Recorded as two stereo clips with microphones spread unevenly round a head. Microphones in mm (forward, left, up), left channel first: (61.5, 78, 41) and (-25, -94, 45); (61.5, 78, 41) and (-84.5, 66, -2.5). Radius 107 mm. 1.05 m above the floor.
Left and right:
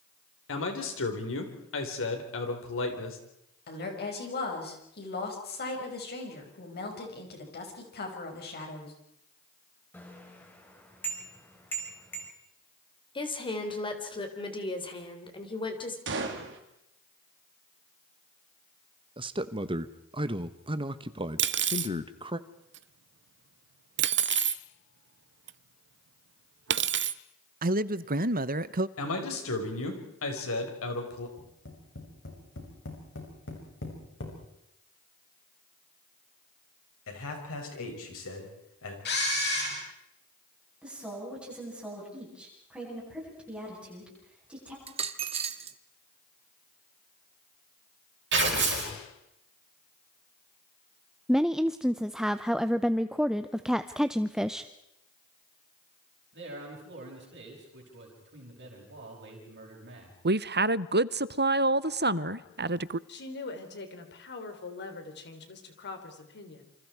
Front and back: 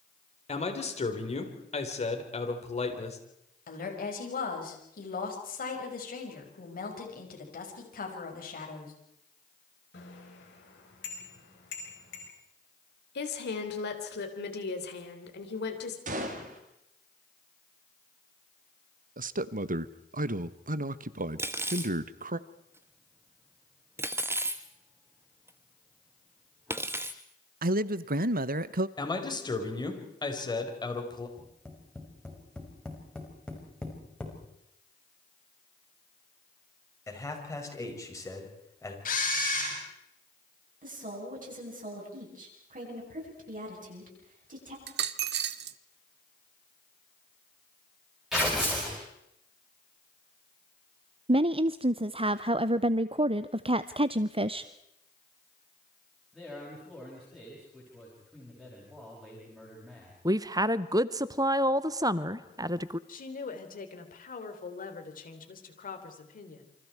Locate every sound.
0.5 s a man speaking: 50° left, 4.5 m
3.7 s a woman speaking: 25° left, 5.5 m
9.9 s a bicycle bell: 15° right, 4.5 m
13.2 s a woman speaking: straight ahead, 3.5 m
16.1 s a gunshot: 140° right, 2.5 m
19.2 s a man speaking: straight behind, 1.0 m
21.4 s cutlery clinking: 90° right, 0.6 m
27.6 s a man speaking: 165° right, 0.6 m
29.0 s a man speaking: 65° left, 5 m
31.4 s tapping: 90° left, 6.5 m
37.1 s a man speaking: 75° left, 7 m
39.0 s a camera shutter: 30° left, 7 m
40.8 s a woman speaking: 160° left, 9.5 m
44.9 s a dropped coin: 175° right, 0.8 m
48.3 s tearing paper: 90° right, 5.5 m
51.3 s a woman speaking: 155° left, 0.6 m
56.3 s a man speaking: 85° right, 5.5 m
60.2 s a woman speaking: 130° right, 0.6 m
63.1 s a woman speaking: 30° left, 3.5 m